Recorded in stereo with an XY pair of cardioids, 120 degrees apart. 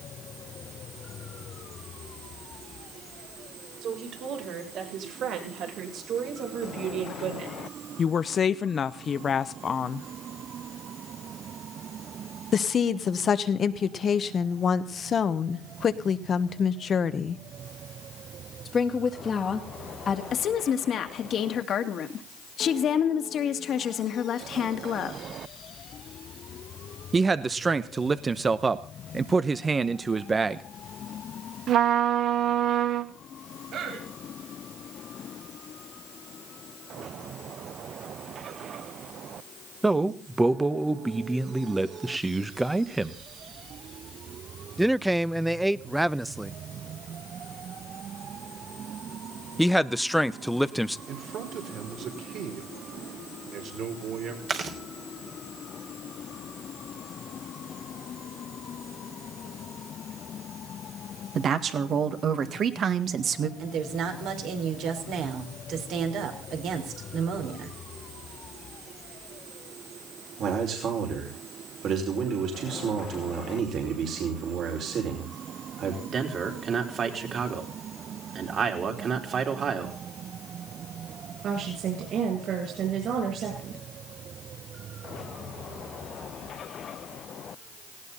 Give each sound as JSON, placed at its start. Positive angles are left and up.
{"t": 3.8, "sound": "a woman speaking", "azimuth_deg": -60, "distance_m": 8.0}
{"t": 8.0, "sound": "a woman speaking", "azimuth_deg": 40, "distance_m": 0.7}
{"t": 12.5, "sound": "a woman speaking", "azimuth_deg": 40, "distance_m": 1.4}
{"t": 18.6, "sound": "a woman speaking", "azimuth_deg": 35, "distance_m": 1.9}
{"t": 20.3, "sound": "a woman speaking", "azimuth_deg": 50, "distance_m": 2.0}
{"t": 27.1, "sound": "a man speaking", "azimuth_deg": -25, "distance_m": 0.8}
{"t": 31.7, "sound": "a trumpet", "azimuth_deg": -60, "distance_m": 1.0}
{"t": 33.7, "sound": "a man speaking", "azimuth_deg": -65, "distance_m": 9.5}
{"t": 39.8, "sound": "a man speaking", "azimuth_deg": -15, "distance_m": 1.3}
{"t": 44.8, "sound": "a man speaking", "azimuth_deg": -5, "distance_m": 0.5}
{"t": 49.6, "sound": "a man speaking", "azimuth_deg": 0, "distance_m": 0.8}
{"t": 51.1, "sound": "a man speaking", "azimuth_deg": -60, "distance_m": 4.5}
{"t": 54.5, "sound": "chewing", "azimuth_deg": -45, "distance_m": 3.0}
{"t": 61.4, "sound": "a woman speaking", "azimuth_deg": -45, "distance_m": 2.0}
{"t": 63.6, "sound": "a woman speaking", "azimuth_deg": -70, "distance_m": 4.5}
{"t": 70.4, "sound": "a man speaking", "azimuth_deg": -60, "distance_m": 5.5}
{"t": 76.0, "sound": "a man speaking", "azimuth_deg": -45, "distance_m": 4.0}
{"t": 81.4, "sound": "a woman speaking", "azimuth_deg": -55, "distance_m": 8.5}